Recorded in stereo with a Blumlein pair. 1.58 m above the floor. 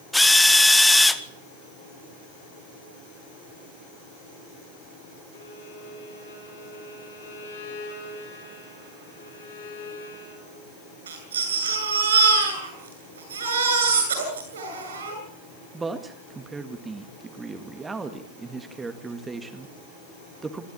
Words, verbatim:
But, compared with the degree of reality in his characterization, the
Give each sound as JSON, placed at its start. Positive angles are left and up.
{"t": 0.1, "sound": "a drill", "azimuth_deg": 5, "distance_m": 1.3}
{"t": 5.3, "sound": "a violin", "azimuth_deg": 65, "distance_m": 8.0}
{"t": 11.1, "sound": "a baby crying", "azimuth_deg": -65, "distance_m": 8.0}
{"t": 15.7, "sound": "a man speaking", "azimuth_deg": -15, "distance_m": 1.9}